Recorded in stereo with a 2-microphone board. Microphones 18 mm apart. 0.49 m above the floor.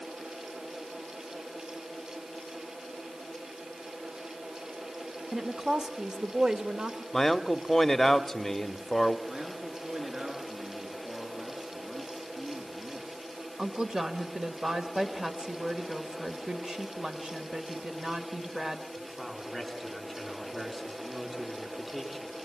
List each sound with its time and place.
5.3 s a woman speaking: 25° right (ahead or behind), 1.6 m; by 7.0 s 55° right (ahead or behind), 2.5 m
7.1 s a man speaking: 20° left (ahead or behind), 1.2 m
9.3 s a man speaking: 80° right, 6 m
13.6 s a woman speaking: 50° right (ahead or behind), 2 m
19.0 s a man speaking: 5° left (ahead or behind), 6 m